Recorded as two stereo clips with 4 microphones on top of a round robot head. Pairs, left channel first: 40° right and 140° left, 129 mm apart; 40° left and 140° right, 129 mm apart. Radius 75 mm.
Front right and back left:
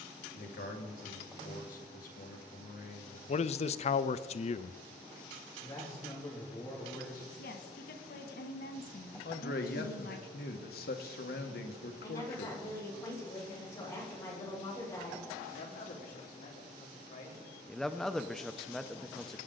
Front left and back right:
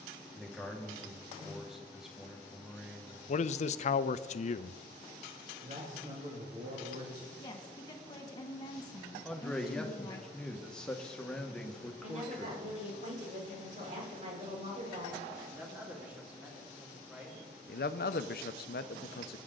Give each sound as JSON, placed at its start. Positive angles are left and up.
{"t": 0.3, "sound": "a man speaking", "azimuth_deg": -55, "distance_m": 2.0}
{"t": 3.3, "sound": "a man speaking", "azimuth_deg": 0, "distance_m": 0.5}
{"t": 5.6, "sound": "a man speaking", "azimuth_deg": -105, "distance_m": 2.5}
{"t": 7.4, "sound": "a woman speaking", "azimuth_deg": -25, "distance_m": 1.9}
{"t": 9.2, "sound": "a man speaking", "azimuth_deg": -45, "distance_m": 1.5}
{"t": 12.0, "sound": "a woman speaking", "azimuth_deg": -105, "distance_m": 6.5}
{"t": 15.5, "sound": "a man speaking", "azimuth_deg": -65, "distance_m": 4.0}
{"t": 17.7, "sound": "a man speaking", "azimuth_deg": 50, "distance_m": 0.7}